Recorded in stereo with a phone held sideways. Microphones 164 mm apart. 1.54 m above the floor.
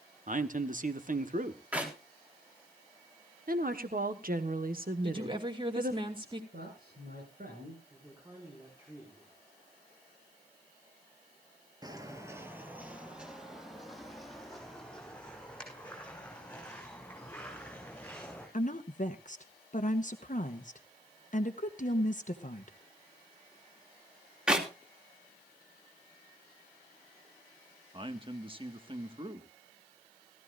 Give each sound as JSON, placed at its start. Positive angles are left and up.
{"t": 0.3, "sound": "a man speaking", "side_deg": -55, "distance_m": 1.1}
{"t": 1.7, "sound": "a clap", "side_deg": -10, "distance_m": 3.5}
{"t": 3.5, "sound": "a woman speaking", "side_deg": -60, "distance_m": 1.4}
{"t": 5.0, "sound": "a woman speaking", "side_deg": -30, "distance_m": 3.0}
{"t": 6.5, "sound": "a man speaking", "side_deg": -65, "distance_m": 6.5}
{"t": 7.9, "sound": "a man speaking", "side_deg": -15, "distance_m": 5.5}
{"t": 11.8, "sound": "footsteps", "side_deg": -25, "distance_m": 1.9}
{"t": 18.5, "sound": "a woman speaking", "side_deg": 50, "distance_m": 0.9}
{"t": 24.5, "sound": "a clap", "side_deg": -5, "distance_m": 2.5}
{"t": 27.9, "sound": "a man speaking", "side_deg": -35, "distance_m": 1.5}